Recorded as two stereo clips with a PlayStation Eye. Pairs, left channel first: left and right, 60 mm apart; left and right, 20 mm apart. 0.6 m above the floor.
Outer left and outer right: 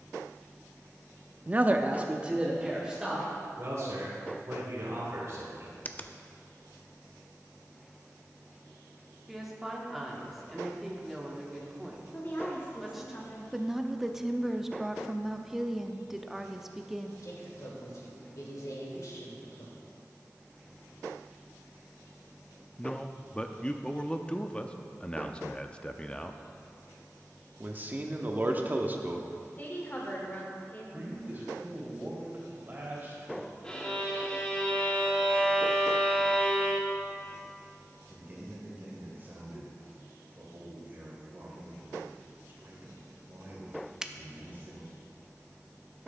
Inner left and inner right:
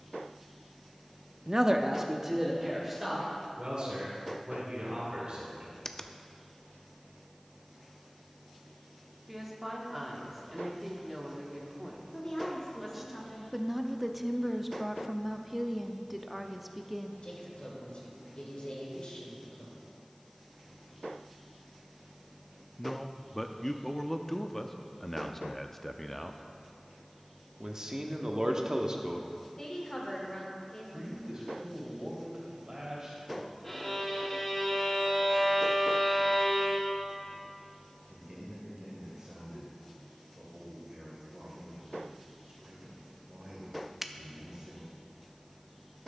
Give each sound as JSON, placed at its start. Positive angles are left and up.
{"t": 1.5, "sound": "a man speaking", "side_deg": -25, "distance_m": 0.6}
{"t": 3.6, "sound": "a man speaking", "side_deg": -55, "distance_m": 2.5}
{"t": 5.8, "sound": "a finger snap", "side_deg": 30, "distance_m": 0.5}
{"t": 9.3, "sound": "a woman speaking", "side_deg": -5, "distance_m": 1.6}
{"t": 12.1, "sound": "a woman speaking", "side_deg": 35, "distance_m": 1.6}
{"t": 13.5, "sound": "a woman speaking", "side_deg": -5, "distance_m": 0.6}
{"t": 17.2, "sound": "a man speaking", "side_deg": 65, "distance_m": 2.5}
{"t": 22.8, "sound": "a man speaking", "side_deg": 20, "distance_m": 0.5}
{"t": 27.6, "sound": "a man speaking", "side_deg": -30, "distance_m": 1.0}
{"t": 29.6, "sound": "a woman speaking", "side_deg": 30, "distance_m": 2.0}
{"t": 30.9, "sound": "a man speaking", "side_deg": -35, "distance_m": 3.5}
{"t": 33.6, "sound": "a violin", "side_deg": 15, "distance_m": 1.6}
{"t": 38.1, "sound": "a man speaking", "side_deg": -35, "distance_m": 2.5}
{"t": 44.0, "sound": "a finger snap", "side_deg": -10, "distance_m": 0.6}